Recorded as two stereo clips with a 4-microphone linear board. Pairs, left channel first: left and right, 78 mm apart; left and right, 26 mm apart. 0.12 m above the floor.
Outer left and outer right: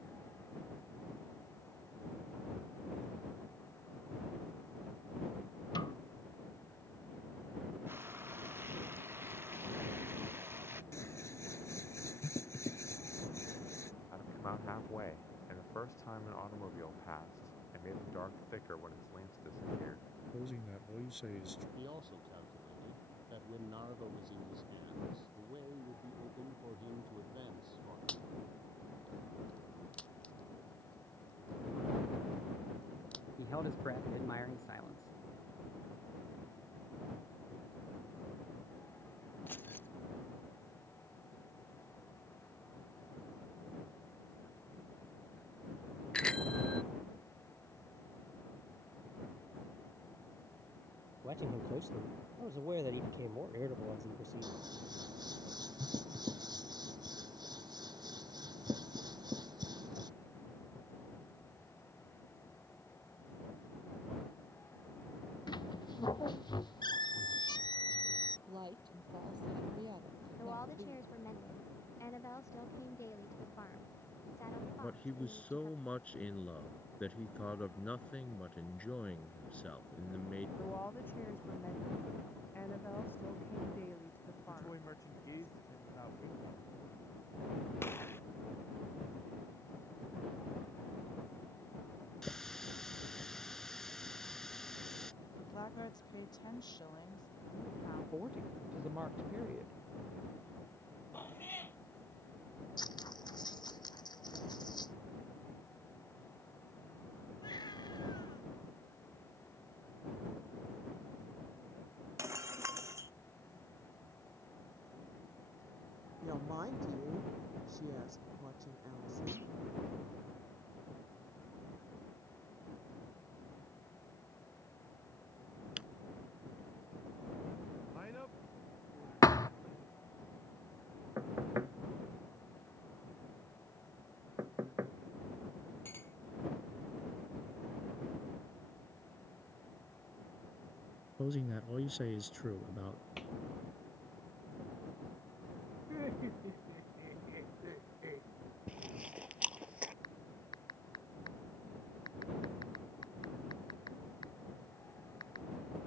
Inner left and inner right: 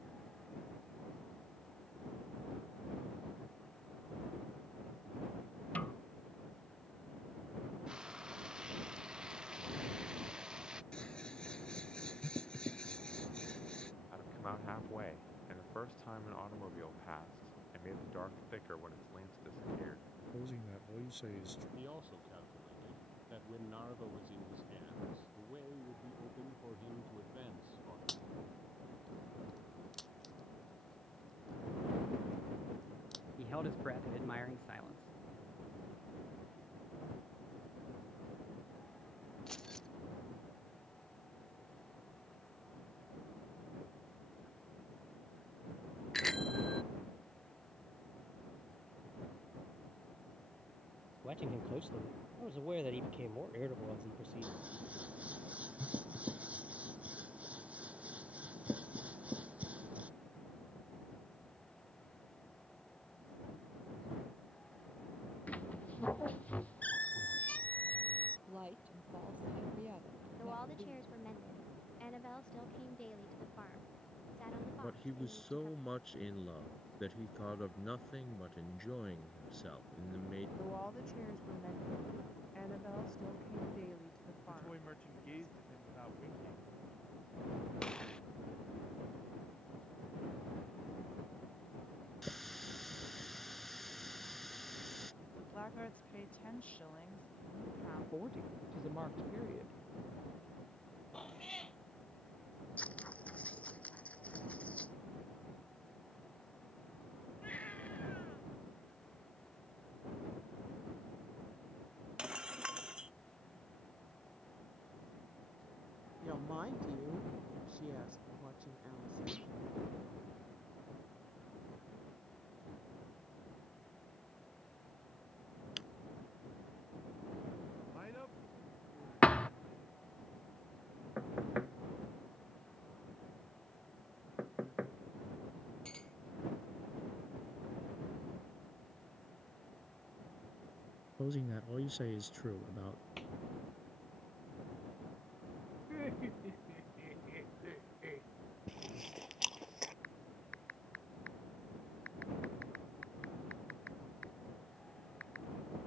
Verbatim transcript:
I've come out halfway, and the first time an automobile passed, I made the dark thicker when its lamps disappeared. Supposing that all you say is true. He also calculated that when Narva was in his hands, the way would be open for him to advance on it. He held his breath in admiring silence. Watching him closely, I was aware that he became more irritable as he proceeded. Light and false reality. Though all the chairs were mended, Annabelle still came daily to the farm. Sat on the box. But he was so much in love that he thought of nothing but enjoying himself in the maid. Though all the chairs were mended, Annabelle still came daily to the farm. The toy merchant gazed at him without winking. Blackguards pay ten shillings, pound forty to the marked period. You don't mind, do you? She asked, watching Allison. Line up. Supposing that all you say is true about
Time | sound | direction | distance
5.8 | a snare drum | 65° left (ahead or behind) | ?
7.9 | frying | 30° right (ahead or behind) | ?
10.9 | scissors | 40° left (ahead or behind) | ?
14.1 | a man speaking | 40° left (ahead or behind) | ?
20.3 | a man speaking | 5° right (ahead or behind) | ?
21.8 | a man speaking | 70° right (ahead or behind) | ?
28.1 | a crack | 15° left (ahead or behind) | ?
33.4 | a man speaking | 45° left (ahead or behind) | ?
39.5 | keys jangling | 25° left (ahead or behind) | ?
46.1 | a bicycle bell | 10° left (ahead or behind) | ?
51.2 | a man speaking | 45° right (ahead or behind) | ?
54.4 | scissors | 65° right (ahead or behind) | ?
65.5 | a squeak | 70° left (ahead or behind) | ?
68.5 | a woman speaking | 65° right (ahead or behind) | ?
70.4 | a woman speaking | 40° left (ahead or behind) | ?
74.8 | a man speaking | 15° left (ahead or behind) | ?
80.6 | a woman speaking | 25° left (ahead or behind) | ?
84.5 | a woman speaking | 45° left (ahead or behind) | ?
87.8 | a gunshot | 30° left (ahead or behind) | ?
92.2 | a running tap | 5° left (ahead or behind) | ?
95.2 | a woman speaking | 60° left (ahead or behind) | ?
98.1 | a woman speaking | 20° right (ahead or behind) | ?
101.1 | a cat meowing | 30° left (ahead or behind) | ?
102.8 | scissors | 65° left (ahead or behind) | ?
107.4 | a baby crying | 65° left (ahead or behind) | ?
112.2 | breaking glass | 40° right (ahead or behind) | ?
116.2 | a woman speaking | 50° right (ahead or behind) | ?
119.3 | a clunk | 35° right (ahead or behind) | ?
125.8 | a camera shutter | 15° right (ahead or behind) | ?
127.9 | a man speaking | 5° right (ahead or behind) | ?
129.2 | a thud | 50° left (ahead or behind) | ?
131.2 | knocking | 40° right (ahead or behind) | ?
135.8 | a clink | 30° left (ahead or behind) | ?
141.2 | a man speaking | centre (ahead or behind) | ?
143.2 | a cupboard door | 5° right (ahead or behind) | ?
145.9 | laughter | 50° right (ahead or behind) | ?
148.7 | chewing | 15° right (ahead or behind) | ?
150.0 | typing on a keyboard | 75° left (ahead or behind) | ?